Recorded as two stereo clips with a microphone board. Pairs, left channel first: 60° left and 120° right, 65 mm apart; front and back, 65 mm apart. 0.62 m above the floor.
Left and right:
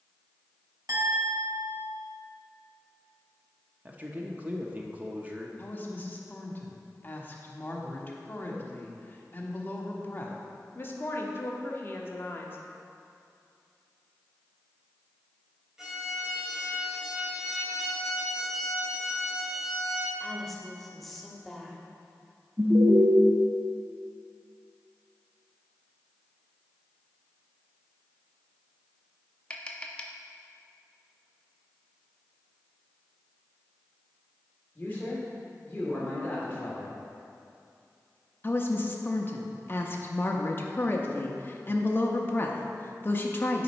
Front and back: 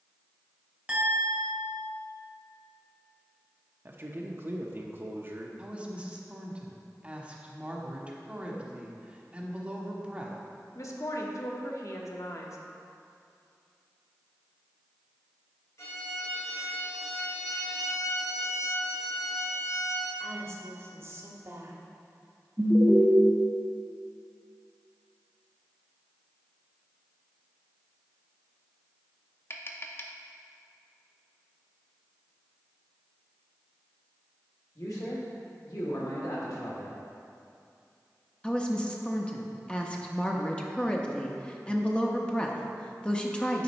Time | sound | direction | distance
0.9 | a clink | 110° right | 2 m
3.9 | a man speaking | 165° right | 0.6 m
5.6 | a woman speaking | 115° left | 1.0 m
10.8 | a woman speaking | 15° left | 0.8 m
15.8 | a violin | 40° right | 2 m
20.2 | a woman speaking | 150° left | 1.1 m
22.6 | an alarm | 130° right | 1.0 m
29.5 | tapping | straight ahead | 0.6 m
34.8 | a man speaking | straight ahead | 1.9 m
38.4 | a woman speaking | 60° left | 0.6 m